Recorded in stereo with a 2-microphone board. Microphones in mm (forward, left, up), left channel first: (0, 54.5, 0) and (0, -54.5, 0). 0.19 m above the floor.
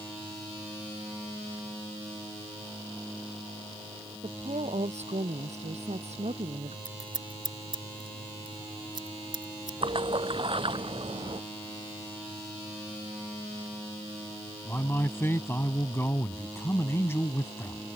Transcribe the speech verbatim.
The pale old schoolmaster sat smoking in the... By my faith, I will go and become an angel with them.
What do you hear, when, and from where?
4.2 s a woman speaking: 75° right (ahead or behind)
6.8 s scissors: 45° right (ahead or behind)
9.8 s a splash: 50° right (ahead or behind)
14.7 s a man speaking: 20° left (ahead or behind)